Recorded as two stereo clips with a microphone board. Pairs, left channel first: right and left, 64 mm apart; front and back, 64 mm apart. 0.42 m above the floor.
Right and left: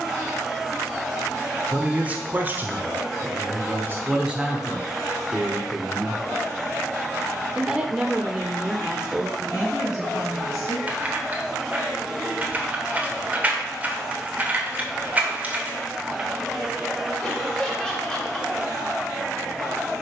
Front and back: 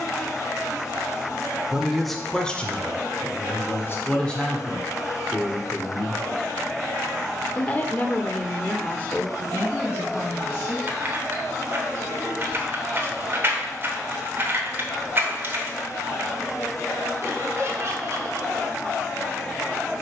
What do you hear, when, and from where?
1.7 s a man speaking: 120° left, 0.8 m; by 4.0 s 45° left, 1.5 m
4.1 s a man speaking: 45° left, 1.3 m
7.5 s a woman speaking: 25° left, 0.9 m
9.4 s a woman speaking: 45° right, 2.5 m
10.9 s keys jangling: 145° left, 0.9 m
17.2 s laughter: 165° right, 1.9 m